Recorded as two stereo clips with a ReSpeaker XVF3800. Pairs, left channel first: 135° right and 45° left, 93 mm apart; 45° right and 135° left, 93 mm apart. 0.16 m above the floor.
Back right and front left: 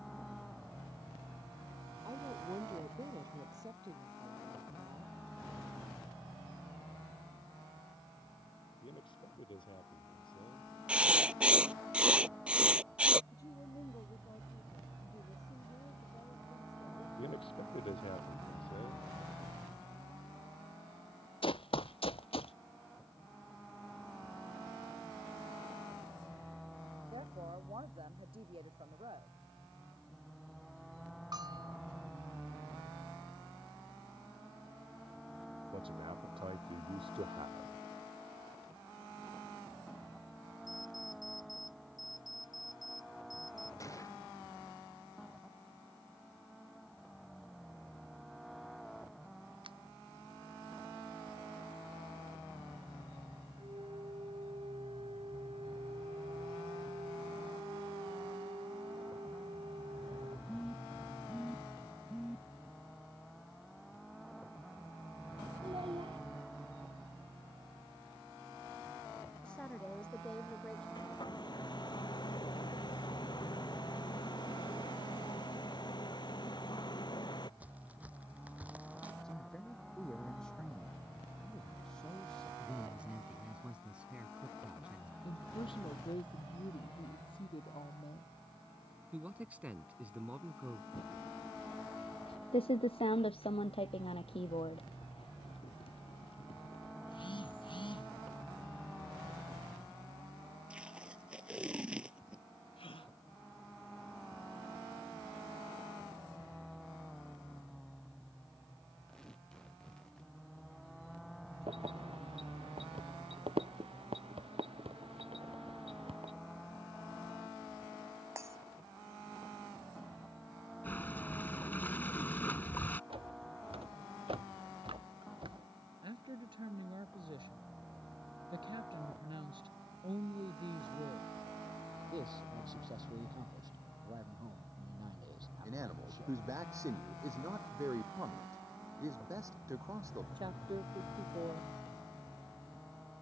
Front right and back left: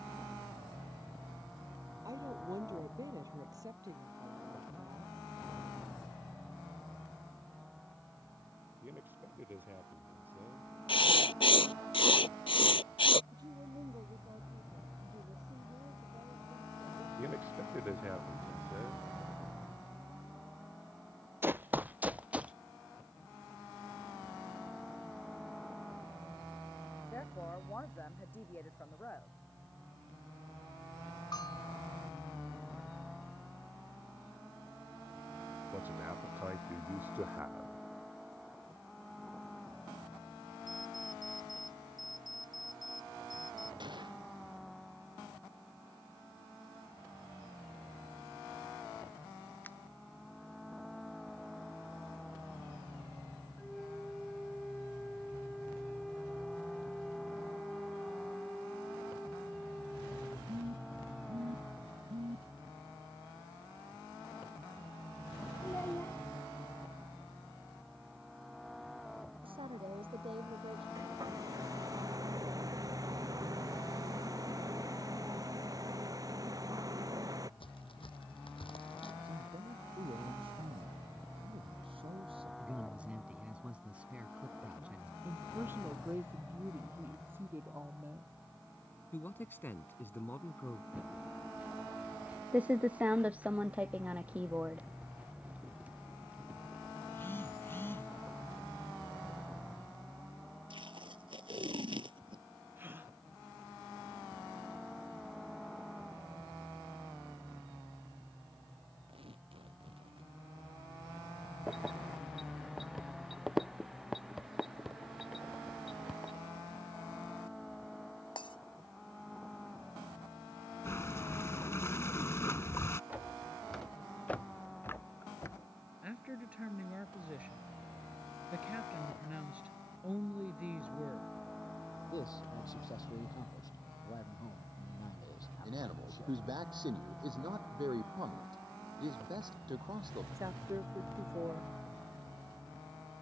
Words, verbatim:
I don't wonder a bit at her accepting of him right now. The unexpected has happened, so... Could you remember with our people? Do we see here at the very first? The unexpected has happened, so... Therefore, one of them had deviated from the road. What an appetite you used to have. Saturday is the day of your great very cruel and stylish. It was so being as empty as was the spare cook couch and in personal grace and beauty he exceeded all men. To what extent is the modern pro... This is the sound of someone typing on a keyboard. After determining our position, the captain pronounced only these words. This I've successfully accomplished, arriving home only nine days after. An animal whose back sinew is not very prominent is best to cross the... Chapter fifty-four.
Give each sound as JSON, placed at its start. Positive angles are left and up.
{"t": 2.0, "sound": "a woman speaking", "azimuth_deg": 90}
{"t": 8.8, "sound": "a man speaking", "azimuth_deg": -155}
{"t": 10.9, "sound": "writing", "azimuth_deg": -35}
{"t": 13.3, "sound": "a woman speaking", "azimuth_deg": 175}
{"t": 17.2, "sound": "a man speaking", "azimuth_deg": -155}
{"t": 21.4, "sound": "running footsteps", "azimuth_deg": -160}
{"t": 27.1, "sound": "a woman speaking", "azimuth_deg": 25}
{"t": 31.3, "sound": "a bell", "azimuth_deg": 0}
{"t": 35.7, "sound": "a man speaking", "azimuth_deg": 65}
{"t": 40.7, "sound": "an alarm clock", "azimuth_deg": 180}
{"t": 43.8, "sound": "a gunshot", "azimuth_deg": 170}
{"t": 49.6, "sound": "a finger snap", "azimuth_deg": 25}
{"t": 53.6, "sound": "a flute", "azimuth_deg": 40}
{"t": 60.5, "sound": "a phone buzzing", "azimuth_deg": 130}
{"t": 65.6, "sound": "a child speaking", "azimuth_deg": 20}
{"t": 69.4, "sound": "a woman speaking", "azimuth_deg": 145}
{"t": 71.0, "sound": "a hair dryer", "azimuth_deg": -175}
{"t": 77.6, "sound": "a crack", "azimuth_deg": -30}
{"t": 79.2, "sound": "a man speaking", "azimuth_deg": 145}
{"t": 82.6, "sound": "a man speaking", "azimuth_deg": 95}
{"t": 85.2, "sound": "a woman speaking", "azimuth_deg": -160}
{"t": 89.1, "sound": "a man speaking", "azimuth_deg": -10}
{"t": 90.9, "sound": "typing on a keyboard", "azimuth_deg": -150}
{"t": 97.0, "sound": "a phone buzzing", "azimuth_deg": -110}
{"t": 100.7, "sound": "tape being pulled", "azimuth_deg": 125}
{"t": 102.8, "sound": "a gasp", "azimuth_deg": -155}
{"t": 109.1, "sound": "tearing paper", "azimuth_deg": 145}
{"t": 111.7, "sound": "keys jangling", "azimuth_deg": 50}
{"t": 118.3, "sound": "breaking glass", "azimuth_deg": -15}
{"t": 120.8, "sound": "breathing", "azimuth_deg": -80}
{"t": 123.1, "sound": "footsteps", "azimuth_deg": 65}
{"t": 126.0, "sound": "a man speaking", "azimuth_deg": 60}
{"t": 132.1, "sound": "a man speaking", "azimuth_deg": 0}
{"t": 135.6, "sound": "a man speaking", "azimuth_deg": 100}
{"t": 140.3, "sound": "a woman speaking", "azimuth_deg": 80}